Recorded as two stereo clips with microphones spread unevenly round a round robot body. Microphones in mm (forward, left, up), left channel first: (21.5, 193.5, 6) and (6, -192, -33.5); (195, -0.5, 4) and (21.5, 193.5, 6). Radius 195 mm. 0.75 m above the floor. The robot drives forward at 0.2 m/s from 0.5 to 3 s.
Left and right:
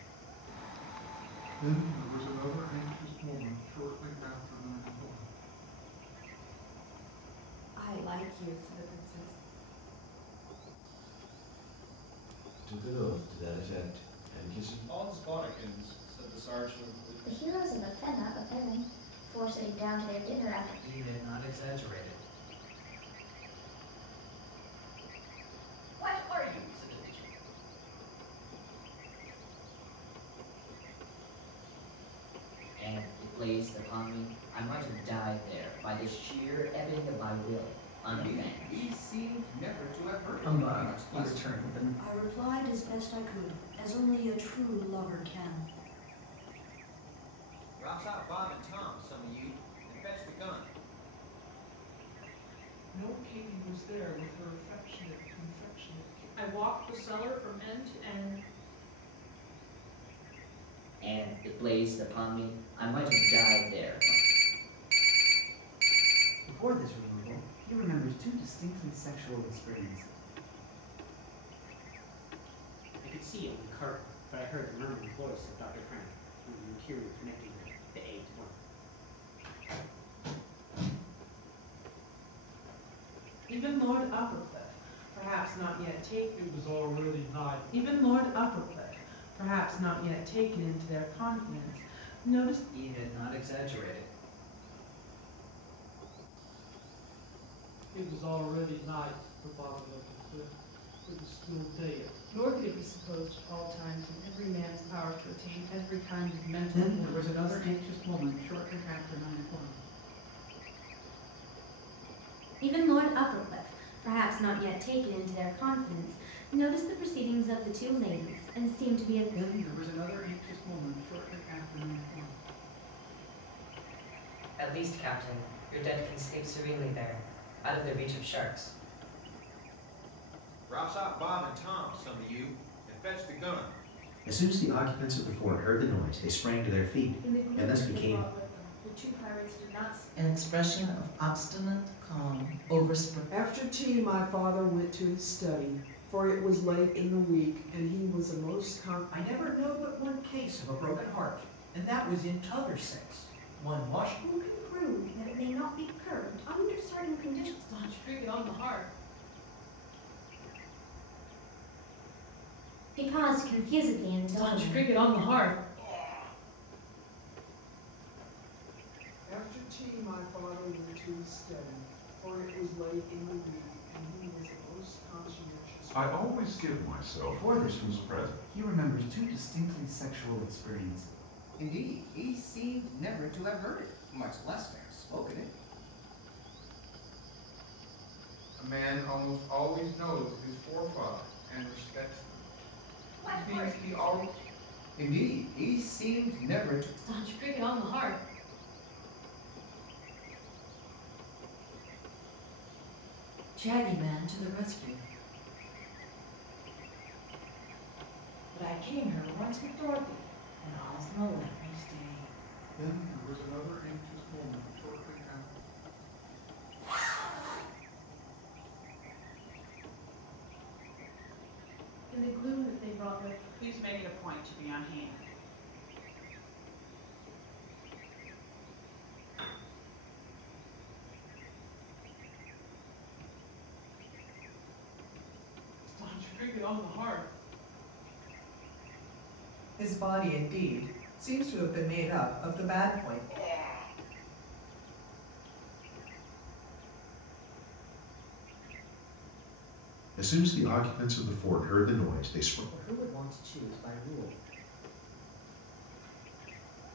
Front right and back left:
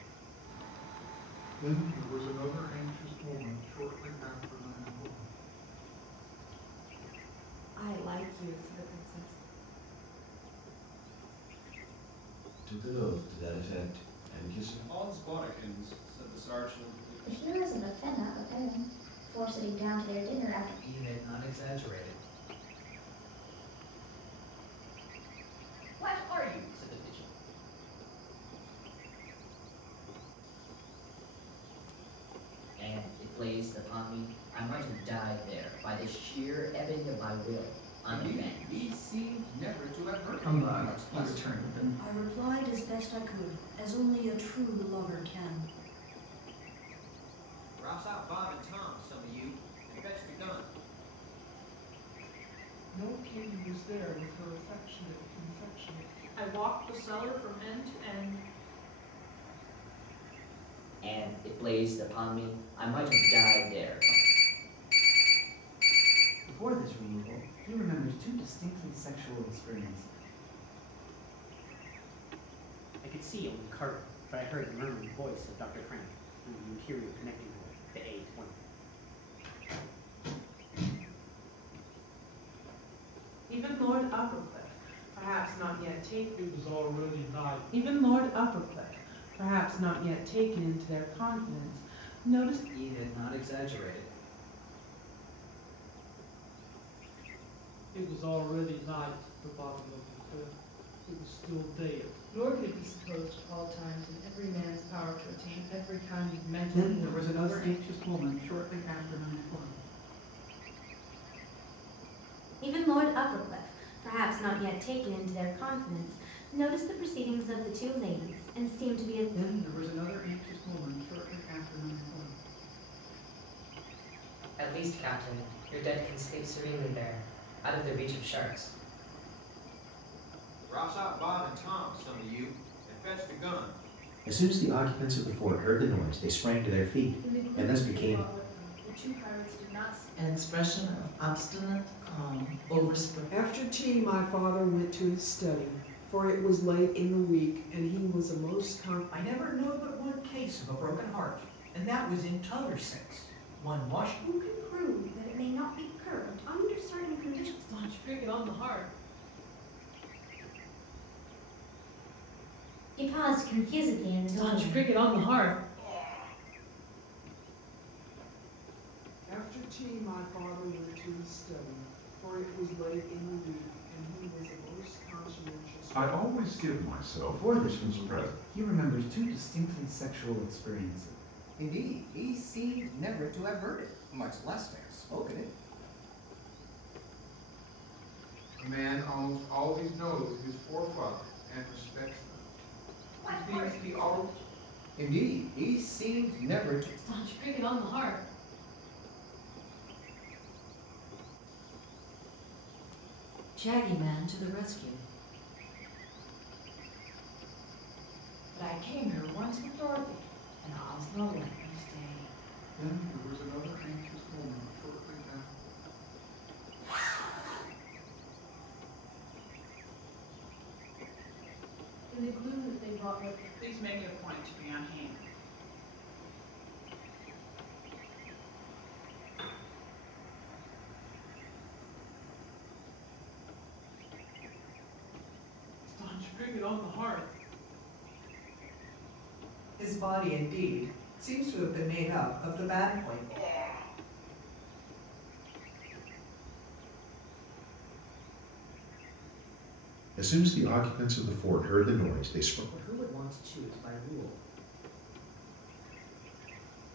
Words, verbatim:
Then there was another anxious moment shortly after nine o'clock. I like you, said the princess. To the love to that effect, and kissing. Odds bodikins, said the sergeant. The heroism of Fenna, of Erin, for sitting down to their dinner after. Deem it unexaggerated. What are you? Said the pigeon. And if you place it upon me, I might have died there by the sheer ebbing of my will, unavenged. Indeed, he seemed never to have heard Come, Margaret, let's turn with them. I replied as best I could, as only a true lover can. Rouse out Bob and Tom, some of you, and fetch the gun. No king was there with her affectionate, confectionate kiss. I walked the cellar from end to end. And it blazed upon me, I might have died there. Before this removal, he remembers two distinctly sexual experiences. I could see only Carter, but I heard the murmuring voice of Doctor Frank through the interior connecting room, the A twenty. Even Lord Uppercliff, perhaps not yet taken. It was already night. Even Lord Uppercliff, perhaps not yet taken into their confidence, noticed. Deem it not exaggerated. It was already night at the bottom of the cliff. It was still day. Nor could it be supposed at all times in every man's power to attain every kind of mental. Then there was another anxious moment shortly after nine o'clock. Even Lord Uppercliff, perhaps not yet taken into their confidence, noticed the proceedings of the two ladies, and seemed to be a. Then there was another anxious moment shortly after nine o'clock. At least, Captain, your dead can sleep serenely there, out of the reach of sharks. Rouse out Bob and Tom, some of you, and fetch the gun. As soon as the occupants of the fort heard the noise, they sprang to their feet, in the gloom and thus they became. Brought with them, the two pirates did not. An expression of obstinate calm overspread. After tea, my father went to his study, for it was late in the week, and he was a most con. I never know but one case of a broken heart, and that was in t'other sense. One wash. Who can prove that it may not be curbed under certain conditions? Staunch cricket on the heart. He paused confusedly until. Staunch cricket on the hearth. After tea, my father went to his study, for it was late in the week, and he was a most conscientious. I always give myself before this Christmas present. He remembers two distinctly sexual experiences. Indeed, he seemed never to have heard it, much less to have spoken it. A man almost always knows his forefathers and respects them. What he thinks he always. Indeed, he seemed never to. Staunch cricket on the hearth. Shaggy Man to the rescue. But I came here once with Dorothy, and Ozma let me stay. Then there was another anxious moment shortly after. In the gloom that they brought with them. Please make it a point to be on hand. Staunch cricket on the hearth. His body, indeed, seems to have been made up of the bad point. As soon as the occupants of the fort heard the noise, they sprang. But who would want to choose by rule?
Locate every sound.
1.6 s a man speaking: 105° right, 0.8 m; by 5.3 s 130° right, 0.9 m
7.8 s a woman speaking: 155° right, 0.6 m
12.6 s a man speaking: 20° right, 1.2 m
14.9 s a man speaking: 165° left, 1.3 m
17.2 s a woman speaking: 175° left, 0.9 m
20.8 s a man speaking: 60° right, 0.7 m
26.0 s a man speaking: 125° right, 1.5 m
32.8 s a man speaking: 125° right, 1.2 m
38.1 s a man speaking: 115° left, 1.3 m
40.4 s a woman speaking: 155° right, 1.4 m
42.0 s a woman speaking: 120° left, 0.7 m
47.8 s a man speaking: 170° left, 0.6 m
52.9 s a woman speaking: 25° right, 1.0 m
56.4 s a woman speaking: 165° left, 1.4 m
61.0 s a man speaking: 120° right, 0.6 m
63.1 s an alarm: 105° right, 1.3 m
66.5 s a man speaking: 140° right, 0.8 m
73.0 s a man speaking: 25° left, 0.5 m
79.4 s tape being pulled: 35° right, 0.8 m
83.5 s a woman speaking: 165° right, 0.9 m
86.3 s a man speaking: 70° right, 0.9 m
87.7 s a woman speaking: 110° left, 0.6 m
92.7 s a man speaking: 130° right, 1.5 m
97.9 s a man speaking: 50° right, 0.7 m
102.3 s a woman speaking: 130° right, 1.1 m
106.7 s a man speaking: 35° right, 1.0 m
112.6 s a woman speaking: 135° right, 0.5 m
119.3 s a man speaking: 70° right, 0.7 m
124.6 s a man speaking: 150° left, 1.1 m
130.7 s a man speaking: 175° right, 0.8 m
134.3 s a man speaking: 85° left, 0.6 m
137.2 s a woman speaking: straight behind, 0.5 m
140.2 s a woman speaking: 110° right, 0.9 m
143.3 s a woman speaking: 25° right, 0.5 m
149.1 s a man speaking: 120° right, 1.3 m
154.2 s a woman speaking: 145° left, 0.7 m
157.6 s a woman speaking: 115° left, 1.1 m
163.0 s a woman speaking: 100° right, 1.6 m
164.3 s a woman speaking: 140° left, 0.6 m
165.8 s a man speaking: 150° right, 1.0 m
169.3 s a woman speaking: 120° right, 1.5 m
175.9 s a man speaking: 110° left, 1.0 m
177.3 s a man speaking: 140° right, 1.7 m
181.6 s a man speaking: 65° left, 0.6 m
188.6 s a man speaking: 90° right, 1.2 m
193.2 s a man speaking: 150° right, 1.5 m
195.0 s a man speaking: 125° left, 0.7 m
197.0 s a woman speaking: 110° right, 1.9 m
203.6 s a woman speaking: 40° right, 0.6 m
208.5 s a woman speaking: 155° right, 1.3 m
212.8 s a man speaking: 175° left, 0.8 m
215.6 s a zipper: 105° right, 1.1 m
222.1 s a woman speaking: straight behind, 1.2 m
223.6 s a woman speaking: 160° right, 0.8 m
229.4 s a piano: 90° right, 0.6 m
235.9 s a woman speaking: 120° right, 1.7 m
239.8 s a woman speaking: straight behind, 1.2 m
243.3 s a man speaking: 135° left, 0.7 m
250.2 s a man speaking: 105° left, 0.6 m
252.7 s a man speaking: 170° left, 0.6 m